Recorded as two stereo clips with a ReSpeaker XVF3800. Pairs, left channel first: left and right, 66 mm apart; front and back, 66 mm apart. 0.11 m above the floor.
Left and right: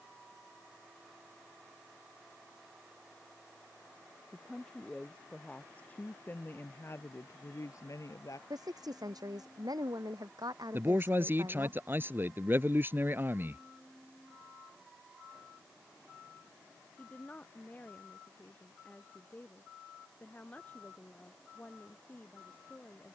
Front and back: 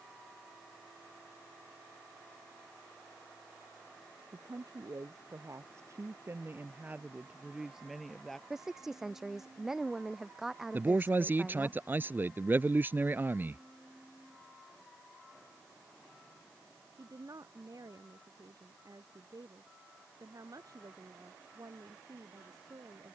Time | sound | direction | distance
4.3 | a woman speaking | 175° left | ?
8.5 | a woman speaking | 95° right | ?
10.7 | a man speaking | 135° right | ?
17.0 | a woman speaking | 155° left | ?